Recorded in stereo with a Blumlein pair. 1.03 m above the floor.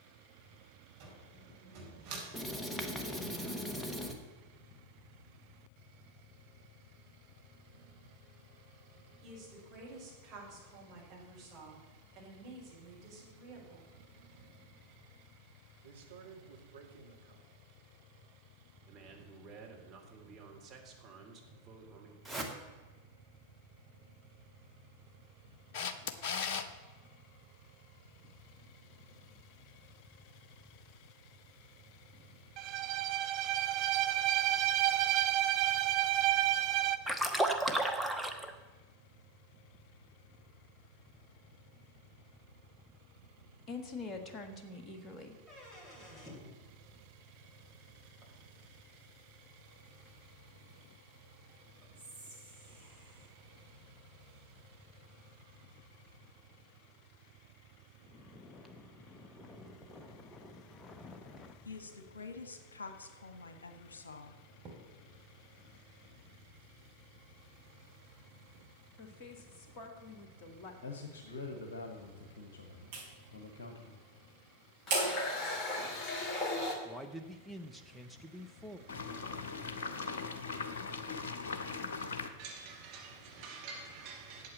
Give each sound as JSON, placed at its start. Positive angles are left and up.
{"t": 1.0, "sound": "a cupboard door", "azimuth_deg": -50, "distance_m": 4.5}
{"t": 2.3, "sound": "writing", "azimuth_deg": 5, "distance_m": 1.3}
{"t": 9.2, "sound": "a woman speaking", "azimuth_deg": -35, "distance_m": 5.5}
{"t": 15.8, "sound": "a man speaking", "azimuth_deg": -65, "distance_m": 2.0}
{"t": 18.9, "sound": "a man speaking", "azimuth_deg": -30, "distance_m": 3.0}
{"t": 22.2, "sound": "a whoosh", "azimuth_deg": 0, "distance_m": 1.8}
{"t": 25.7, "sound": "a camera shutter", "azimuth_deg": 50, "distance_m": 0.8}
{"t": 32.6, "sound": "a violin", "azimuth_deg": -40, "distance_m": 0.7}
{"t": 37.1, "sound": "a splash", "azimuth_deg": 5, "distance_m": 1.0}
{"t": 43.7, "sound": "a woman speaking", "azimuth_deg": 25, "distance_m": 1.6}
{"t": 45.5, "sound": "a squeak", "azimuth_deg": 10, "distance_m": 3.0}
{"t": 52.0, "sound": "whispering", "azimuth_deg": -65, "distance_m": 5.5}
{"t": 58.1, "sound": "snoring", "azimuth_deg": 15, "distance_m": 0.9}
{"t": 61.6, "sound": "a woman speaking", "azimuth_deg": 70, "distance_m": 1.4}
{"t": 64.7, "sound": "a thud", "azimuth_deg": -25, "distance_m": 3.0}
{"t": 69.0, "sound": "a woman speaking", "azimuth_deg": 35, "distance_m": 2.0}
{"t": 70.8, "sound": "a man speaking", "azimuth_deg": 60, "distance_m": 1.3}
{"t": 72.9, "sound": "a clap", "azimuth_deg": -50, "distance_m": 6.5}
{"t": 74.9, "sound": "a running tap", "azimuth_deg": 20, "distance_m": 2.5}
{"t": 76.8, "sound": "a man speaking", "azimuth_deg": 5, "distance_m": 0.8}
{"t": 78.9, "sound": "boiling", "azimuth_deg": 65, "distance_m": 0.9}
{"t": 82.4, "sound": "a chime", "azimuth_deg": -45, "distance_m": 2.5}